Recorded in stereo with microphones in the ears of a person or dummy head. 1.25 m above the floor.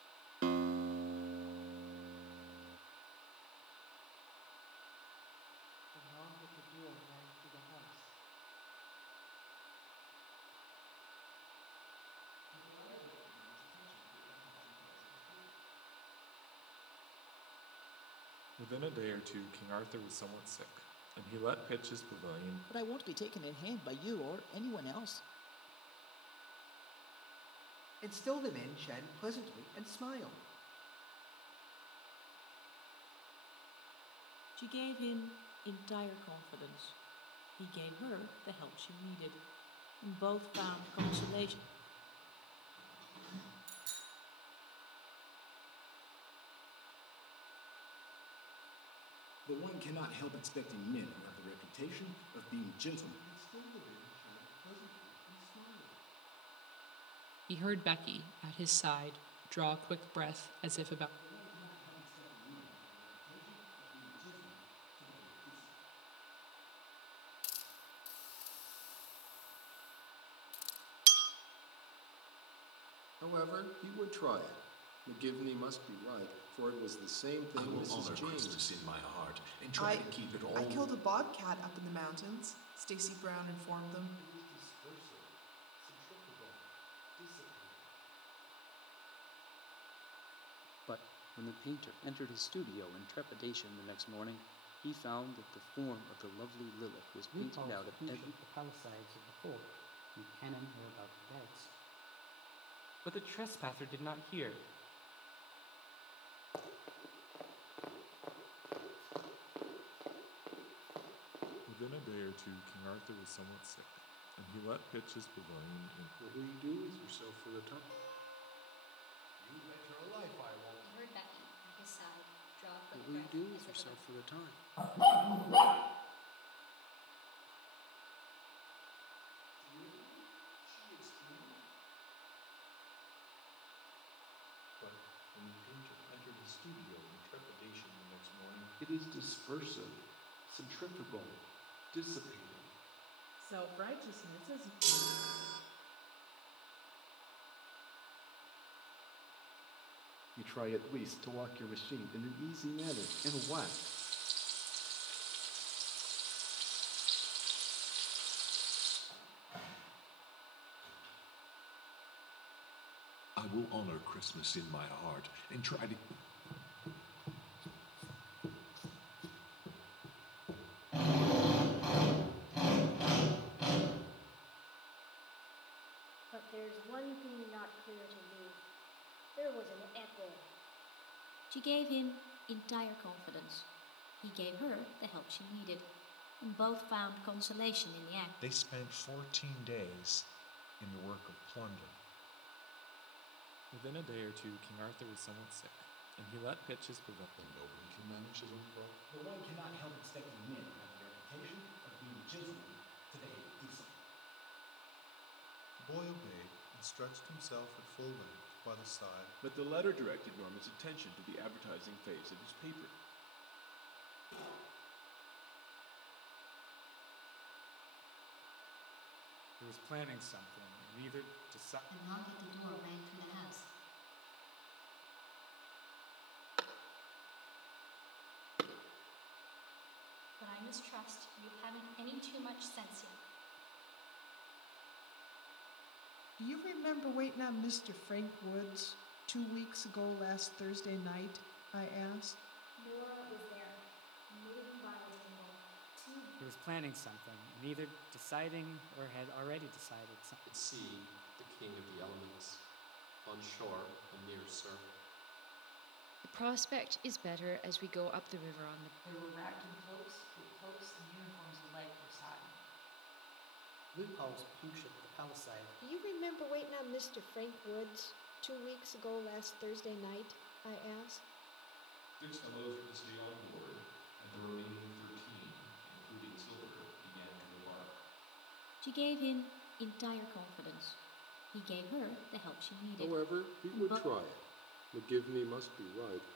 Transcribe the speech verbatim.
Now put the drill right to the house. Within a day or two, King Arthur was somewhat sick, and he let pitch his pavilion. But I won't be taken in hand by you or anyone else. And still the men chatted pleasantly and smiled. She gave him entire confidence. He gave her the help she needed, and both found consolation. But one cannot help expecting men who have the reputation of being gentlemen. He heard Becky, at his side, draw a quick breath as if about... However, he would try it. McGivney must be right, for it was the same thing I will Missus honor James. Christmas in my heart and try I, to keep it all... I killed a bobcat up in the mountains, Stacy Brown informed them. But when the painter entered his studio in trepidation the next morning, he found that the form of the lovely Lilith was painted out of ebony. The palisades of the fort, and cannon were about the beds. But the trespasser did not hear. Within a day or two, King Arthur was somewhat sick, and he let pitch his pavilion in. What will you do with yourself for the time? You bet your life I won't. I heard Becky, at his side, draw a quick breath. What will you do with yourself for the time? But when the painter entered the studio in trepidation the next morning, it is dispersive, centrifugal, dissipating. Self-righteousness is... You try at least to walk your machine in an easy manner, in a whack. I will honor Christmas in my heart and try to... But there's one thing not clear to me. There was an echo. She gave him entire confidence. He gave her the help she needed, and both found consolation in the act. They spent fourteen days in the work of plunder. Within a day or two, King Arthur was somewhat sick, and he let pitch his pavilion. Nobody can manage his own problem. But one cannot help expecting men who have the reputation of being gentlemen to behave decently. The boy obeyed and stretched himself at full length by the side. But the letter directed Norman's attention to the advertising phase of his paper. He was planning something, and either to suck... A knock at the door rang through the house. But I mistrust you haven't any too much sense yet. Do you remember waiting on Mister Frank Woods two weeks ago last Thursday night? I asked. Nora was there. He was planning something, and either deciding or had already decided something. At sea, the king of the elements. On shore, a mere serf. The prospect is better as we go up the river on the... They were wrapped in cloaks, with cloaks and uniforms alike beside them. Loopholes punctured the palisade. Do you remember waiting on Mister Frank Woods two weeks ago last Thursday night? I asked. Six fellows were to stay on board, and the remaining thirteen, including Silver, began to embark. She gave him entire confidence. He gave her the help she needed. However, he would but try it. McGivney must be right,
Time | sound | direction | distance
0.4 | a guitar | 40° right (ahead or behind) | 0.5 m
5.9 | a woman speaking | 20° left (ahead or behind) | 3 m
12.5 | a man speaking | 80° left | 7 m
18.6 | a man speaking | 60° right (ahead or behind) | 1.2 m
22.7 | a man speaking | 25° left (ahead or behind) | 0.5 m
28.0 | a man speaking | 5° right (ahead or behind) | 2.5 m
34.6 | a woman speaking | 70° left (ahead or behind) | 1.2 m
40.5 | a rattle | 35° right (ahead or behind) | 8.5 m
43.7 | a bicycle bell | 55° right (ahead or behind) | 8 m
49.5 | a man speaking | 65° left (ahead or behind) | 2 m
53.2 | a man speaking | 60° left (ahead or behind) | 2.5 m
57.5 | a woman speaking | 40° right (ahead or behind) | 0.5 m
61.2 | a man speaking | 45° left (ahead or behind) | 8.5 m
67.4 | a hiss | 80° left | 2.5 m
71.1 | a bell | 80° right | 1.7 m
73.2 | a man speaking | 90° right | 1.7 m
77.6 | a man speaking | 75° right (ahead or behind) | 4 m
79.8 | a woman speaking | 85° right | 2 m
84.2 | a man speaking | 5° right (ahead or behind) | 5.5 m
90.9 | a man speaking | 25° left (ahead or behind) | 0.7 m
97.3 | a man speaking | 45° right (ahead or behind) | 1.0 m
103.0 | a man speaking | 10° left (ahead or behind) | 1.3 m
106.5 | running footsteps | 10° left (ahead or behind) | 3.5 m
111.7 | a man speaking | 70° left (ahead or behind) | 0.7 m
116.2 | a man speaking | 60° right (ahead or behind) | 1.6 m
117.9 | a guitar | 75° left (ahead or behind) | 9 m
119.4 | a man speaking | 55° right (ahead or behind) | 3.5 m
120.8 | a woman speaking | 55° left (ahead or behind) | 3.5 m
122.9 | a man speaking | 55° left (ahead or behind) | 1.0 m
124.8 | a dog barking | 20° left (ahead or behind) | 4 m
129.6 | a man speaking | 55° left (ahead or behind) | 9.5 m
134.8 | a man speaking | 45° left (ahead or behind) | 4 m
138.8 | a man speaking | 10° right (ahead or behind) | 3 m
143.4 | a woman speaking | 80° right | 1.7 m
144.8 | a chime | 90° right | 4 m
150.4 | a man speaking | centre (ahead or behind) | 1.7 m
152.8 | frying | 70° right (ahead or behind) | 5 m
159.1 | a cupboard door | 10° right (ahead or behind) | 6.5 m
163.4 | a man speaking | 50° left (ahead or behind) | 1.4 m
166.1 | running footsteps | 35° right (ahead or behind) | 1.8 m
170.9 | a drill | centre (ahead or behind) | 9 m
176.3 | a woman speaking | centre (ahead or behind) | 2.5 m
181.5 | a woman speaking | 90° left | 1.4 m
188.4 | a man speaking | 40° left (ahead or behind) | 1.1 m
193.7 | a man speaking | 35° right (ahead or behind) | 0.7 m
197.4 | a man speaking | 65° right (ahead or behind) | 2 m
199.1 | a man speaking | 10° right (ahead or behind) | 7.5 m
205.8 | a man speaking | 70° left (ahead or behind) | 1.8 m
209.4 | a man speaking | 65° right (ahead or behind) | 1.1 m
214.3 | knocking | 80° left | 8.5 m
219.6 | a man speaking | 50° right (ahead or behind) | 1.5 m
221.9 | a woman speaking | 75° left (ahead or behind) | 8.5 m
226.6 | a clap | 60° right (ahead or behind) | 1.2 m
230.4 | a woman speaking | 80° right | 5 m
236.4 | a woman speaking | 65° left (ahead or behind) | 1.7 m
242.8 | a woman speaking | 55° left (ahead or behind) | 4.5 m
246.4 | a man speaking | 45° right (ahead or behind) | 0.8 m
250.5 | a man speaking | 60° right (ahead or behind) | 3.5 m
256.2 | a woman speaking | 45° right (ahead or behind) | 0.6 m
259.0 | a woman speaking | 5° left (ahead or behind) | 7.5 m
263.9 | a man speaking | 60° right (ahead or behind) | 3 m
265.8 | a woman speaking | 35° left (ahead or behind) | 0.9 m
272.2 | a man speaking | 60° left (ahead or behind) | 6.5 m
278.8 | a woman speaking | 85° left | 1.3 m
283.0 | a man speaking | 30° right (ahead or behind) | 1.0 m